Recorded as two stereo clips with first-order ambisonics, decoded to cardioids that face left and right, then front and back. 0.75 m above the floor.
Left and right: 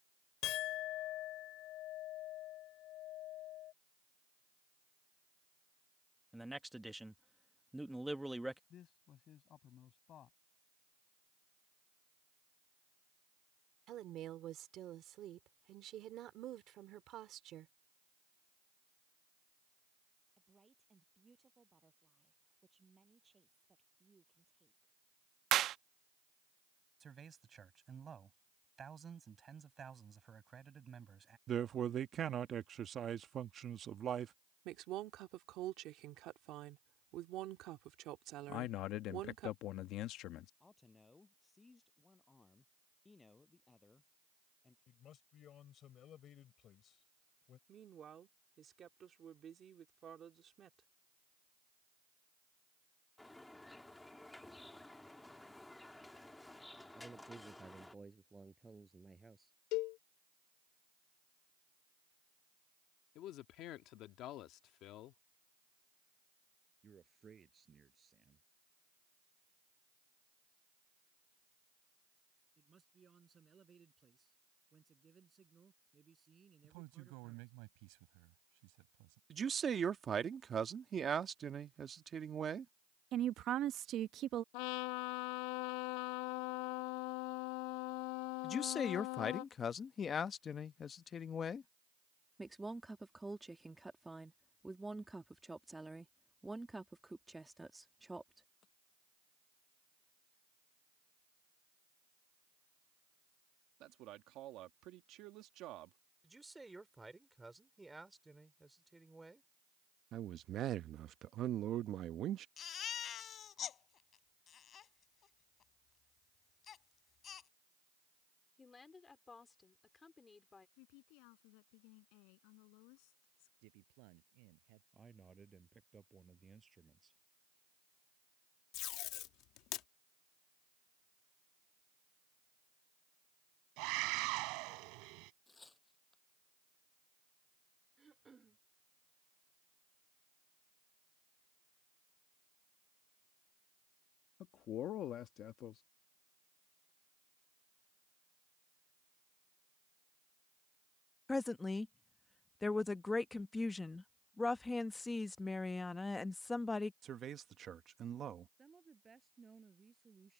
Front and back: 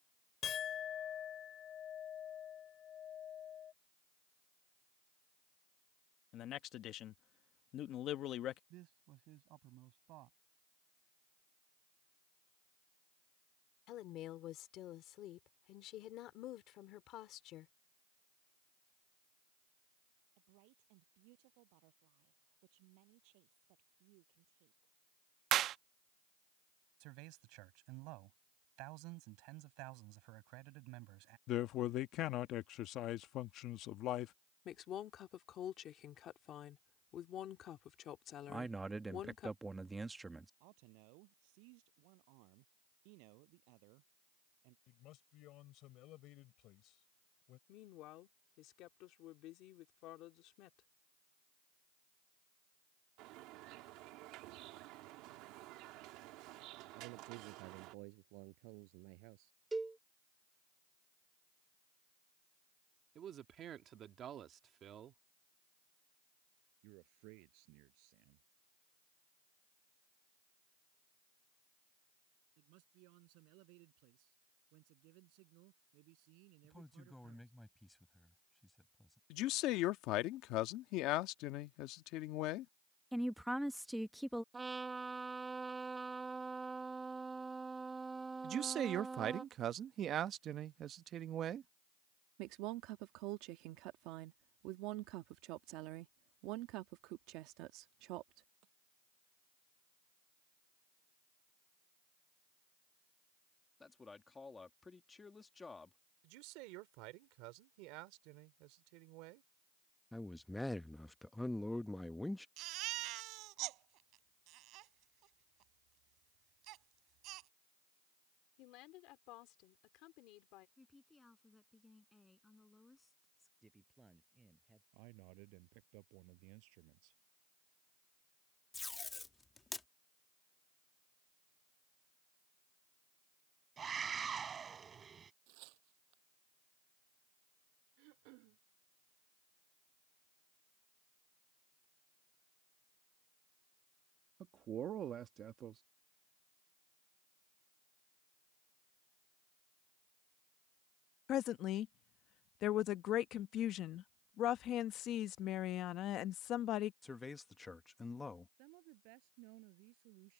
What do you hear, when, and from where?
0.4 s a clink: 55° left
6.3 s a man speaking: straight ahead
8.7 s a man speaking: 145° left
13.9 s a woman speaking: 40° right
20.4 s a woman speaking: 170° right
25.5 s a clap: 135° right
27.0 s a man speaking: 160° right
31.5 s a man speaking: 30° right
34.6 s a woman speaking: 50° right
38.5 s a man speaking: 100° left
40.6 s a man speaking: 165° left
44.9 s a man speaking: 35° left
47.7 s a woman speaking: 30° right
53.2 s a bird: 170° left
57.0 s a man speaking: 170° right
59.7 s a cowbell: 100° left
63.1 s a man speaking: 125° left
66.8 s a man speaking: 160° right
72.6 s a man speaking: 160° right
76.6 s a man speaking: 85° right
79.3 s a man speaking: 25° right
83.1 s a woman speaking: 90° right
84.5 s a trumpet: 100° left
88.4 s a man speaking: 140° left
92.4 s a woman speaking: 175° right
98.6 s chopping: 150° left
103.8 s a man speaking: 75° right
106.2 s a man speaking: 175° right
110.1 s a man speaking: 80° right
112.6 s a baby crying: 145° left
118.6 s a woman speaking: 20° left
120.8 s a woman speaking: 80° left
123.6 s a man speaking: 100° right
124.9 s a man speaking: 165° right
128.7 s tape being pulled: 75° left
133.8 s a scream: 110° right
135.5 s tearing paper: 170° left
138.0 s throat clearing: 165° right
144.4 s a man speaking: 130° left
151.3 s a woman speaking: 15° left
157.0 s a man speaking: 65° right
158.6 s a woman speaking: 165° right